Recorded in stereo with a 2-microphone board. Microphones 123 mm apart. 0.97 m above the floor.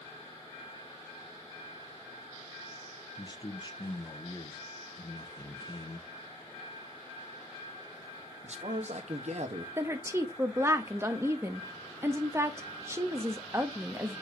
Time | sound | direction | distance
3.2 | a man speaking | 35° left (ahead or behind) | 1.0 m
8.4 | a man speaking | 65° right (ahead or behind) | 1.2 m
9.8 | a woman speaking | 20° right (ahead or behind) | 0.9 m